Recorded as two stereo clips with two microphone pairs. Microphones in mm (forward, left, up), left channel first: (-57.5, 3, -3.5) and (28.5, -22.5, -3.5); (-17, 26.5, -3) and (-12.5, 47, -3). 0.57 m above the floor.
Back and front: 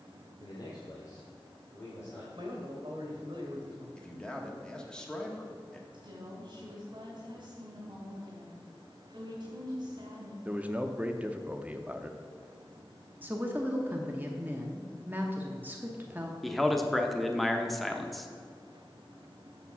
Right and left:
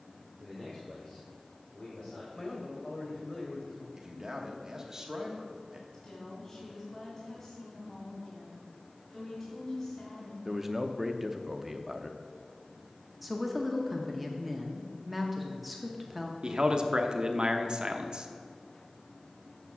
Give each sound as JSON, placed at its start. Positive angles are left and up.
{"t": 0.4, "sound": "a man speaking", "azimuth_deg": -170, "distance_m": 1.1}
{"t": 2.3, "sound": "a man speaking", "azimuth_deg": -50, "distance_m": 2.5}
{"t": 4.0, "sound": "a man speaking", "azimuth_deg": 95, "distance_m": 1.2}
{"t": 5.9, "sound": "a woman speaking", "azimuth_deg": -35, "distance_m": 2.0}
{"t": 10.4, "sound": "a man speaking", "azimuth_deg": 20, "distance_m": 0.6}
{"t": 13.2, "sound": "a woman speaking", "azimuth_deg": -10, "distance_m": 0.9}
{"t": 16.4, "sound": "a man speaking", "azimuth_deg": 75, "distance_m": 0.8}